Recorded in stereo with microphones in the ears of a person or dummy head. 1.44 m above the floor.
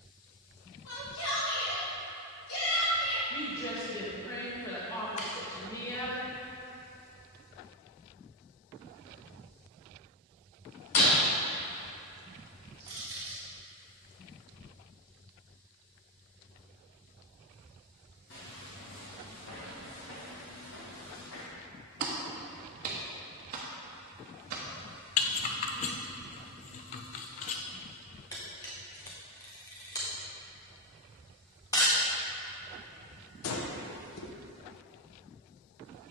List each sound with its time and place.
0.8 s a shout: 75° left (ahead or behind), 2.5 m
3.3 s a woman speaking: 15° left (ahead or behind), 1.4 m
5.2 s a clap: 35° left (ahead or behind), 0.9 m
10.9 s breaking glass: 55° left (ahead or behind), 1.5 m
12.8 s crushing: 30° right (ahead or behind), 1.8 m
18.3 s footsteps: 50° left (ahead or behind), 2.5 m; by 21.4 s 70° left (ahead or behind), 5.5 m
22.0 s a clap: 45° right (ahead or behind), 1.1 m
25.2 s a rattle: 40° left (ahead or behind), 0.5 m
28.3 s a camera shutter: 20° left (ahead or behind), 1.1 m
33.4 s breathing: 85° left, 0.9 m